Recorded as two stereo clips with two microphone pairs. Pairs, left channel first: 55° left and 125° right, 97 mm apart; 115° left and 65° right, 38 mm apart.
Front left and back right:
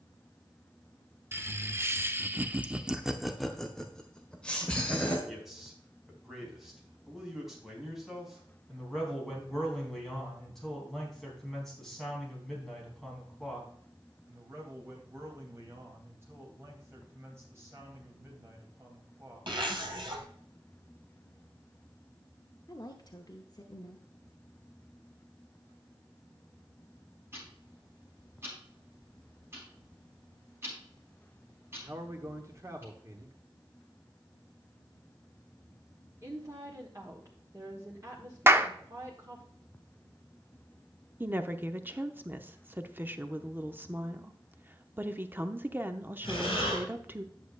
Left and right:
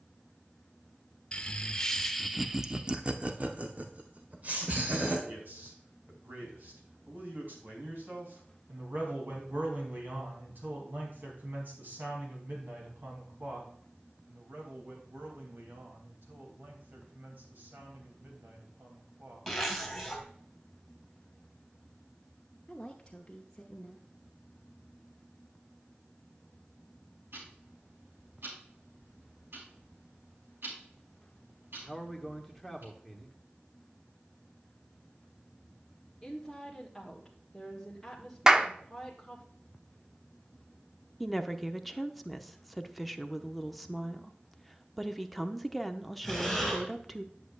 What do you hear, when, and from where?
1.3 s laughter: 175° left, 1.1 m; by 5.2 s 25° right, 1.9 m
5.3 s a man speaking: 40° right, 4 m
8.7 s a man speaking: 35° right, 4 m
14.3 s a man speaking: 70° right, 3.5 m
19.5 s a zipper: 155° right, 2 m
22.7 s a woman speaking: 60° left, 0.9 m
27.3 s ticking: 65° right, 5 m
31.8 s a man speaking: 155° right, 1.5 m
36.2 s a woman speaking: 155° right, 1.6 m
38.5 s a clap: 115° right, 0.7 m
41.2 s a woman speaking: 155° right, 0.7 m
46.2 s breathing: 25° left, 4 m